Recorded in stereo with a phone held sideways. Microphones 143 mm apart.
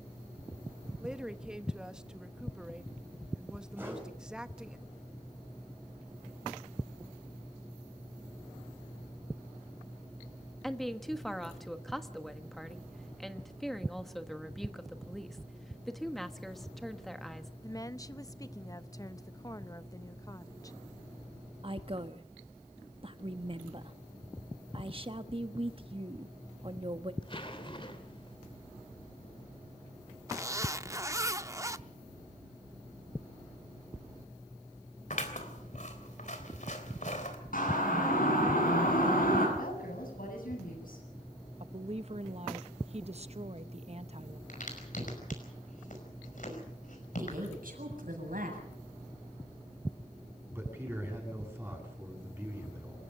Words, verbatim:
Later he came to us to recuperate and was the most exacting. And being too far off to accost the wedding party, and fearing also the rebuke of the police, the two maskers turned their eyes. The man she was speaking of turned the corner of the new cottage. I go, but remember, I shall be with you on your way. Well, girls, what is your news? A believer in life, he destroyed the anti-lover. He gave a choked little laugh. But Peter had no thought for the beauty of it all.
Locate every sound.
1.0 s a woman speaking: 5° right (ahead or behind), 0.9 m
3.8 s a whoosh: 15° right (ahead or behind), 6 m
10.6 s a woman speaking: centre (ahead or behind), 1.3 m
17.6 s a woman speaking: 25° left (ahead or behind), 0.8 m
21.6 s a woman speaking: 40° right (ahead or behind), 1.2 m
27.2 s a zipper: 35° left (ahead or behind), 2.5 m
30.3 s a zipper: 20° right (ahead or behind), 0.5 m
35.1 s scissors: 60° left (ahead or behind), 3 m
37.5 s a siren: 80° left, 10 m; by 39.5 s 85° left, 9 m
39.6 s a woman speaking: 80° left, 8 m
41.6 s a woman speaking: 50° right (ahead or behind), 1.0 m
44.5 s a crack: 65° left (ahead or behind), 5.5 m
47.2 s a woman speaking: 75° right (ahead or behind), 7.5 m
50.5 s a man speaking: 15° right (ahead or behind), 8 m